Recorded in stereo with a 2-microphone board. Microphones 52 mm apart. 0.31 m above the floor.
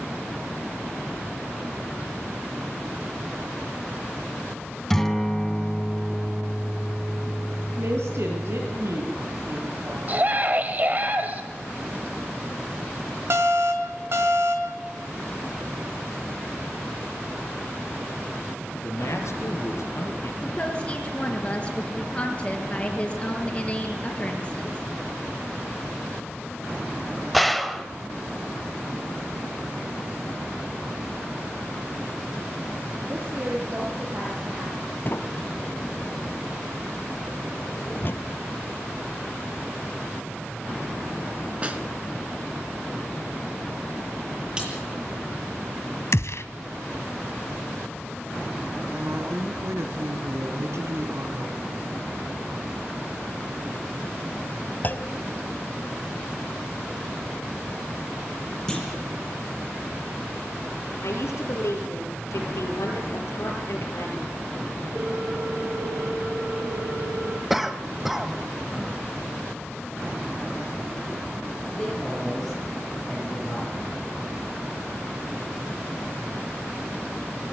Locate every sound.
4.9 s a guitar: 5° left (ahead or behind), 3 m
7.8 s a woman speaking: 60° right (ahead or behind), 7.5 m
10.1 s a scream: 35° right (ahead or behind), 1.9 m
13.3 s an alarm: 55° right (ahead or behind), 3.5 m
18.7 s a man speaking: 70° left (ahead or behind), 5.5 m
20.4 s a woman speaking: 25° left (ahead or behind), 3.5 m
27.3 s a gunshot: centre (ahead or behind), 1.3 m
33.1 s a woman speaking: 35° right (ahead or behind), 5 m
35.0 s a sliding door: 45° left (ahead or behind), 1.6 m
41.6 s a snare drum: 25° right (ahead or behind), 2 m
44.6 s a crack: 20° right (ahead or behind), 8 m
46.1 s a gunshot: 70° left (ahead or behind), 1.0 m
48.9 s a woman speaking: 65° right (ahead or behind), 3.5 m
54.8 s a clunk: 40° left (ahead or behind), 0.9 m
58.7 s a clunk: 15° left (ahead or behind), 6.5 m
61.0 s a woman speaking: 70° left (ahead or behind), 8 m
65.0 s a ringtone: 60° right (ahead or behind), 4 m
67.5 s a cough: 5° right (ahead or behind), 1.3 m
71.7 s a man speaking: 5° left (ahead or behind), 8.5 m